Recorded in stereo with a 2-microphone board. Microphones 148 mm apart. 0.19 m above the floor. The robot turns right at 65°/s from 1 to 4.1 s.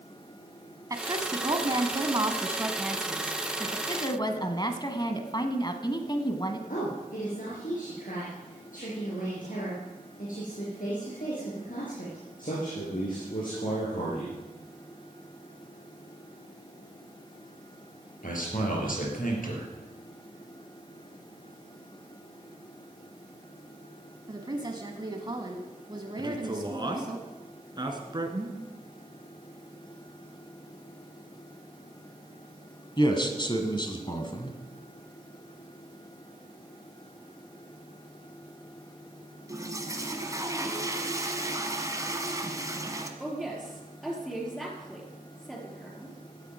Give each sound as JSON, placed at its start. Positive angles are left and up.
{"t": 0.9, "sound": "a woman speaking", "azimuth_deg": -130, "distance_m": 1.2}
{"t": 6.7, "sound": "a woman speaking", "side_deg": 65, "distance_m": 4.0}
{"t": 12.4, "sound": "a man speaking", "side_deg": 70, "distance_m": 4.5}
{"t": 18.2, "sound": "a man speaking", "side_deg": 70, "distance_m": 4.5}
{"t": 24.3, "sound": "a woman speaking", "side_deg": -30, "distance_m": 1.2}
{"t": 26.2, "sound": "a man speaking", "side_deg": -30, "distance_m": 2.0}
{"t": 33.0, "sound": "a man speaking", "side_deg": 30, "distance_m": 1.8}
{"t": 39.5, "sound": "a toilet flushing", "side_deg": -25, "distance_m": 1.2}
{"t": 43.2, "sound": "a woman speaking", "side_deg": 0, "distance_m": 5.0}